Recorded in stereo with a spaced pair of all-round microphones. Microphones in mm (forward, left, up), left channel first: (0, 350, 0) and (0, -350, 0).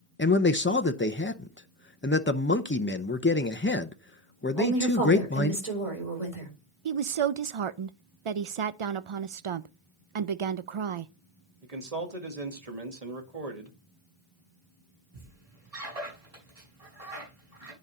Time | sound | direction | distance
0.2 | a man speaking | 15° left (ahead or behind) | 0.6 m
4.6 | a woman speaking | 50° right (ahead or behind) | 4.5 m
6.8 | a woman speaking | 50° right (ahead or behind) | 0.5 m
11.6 | a man speaking | 60° right (ahead or behind) | 2 m
15.1 | a squeak | 60° right (ahead or behind) | 5.5 m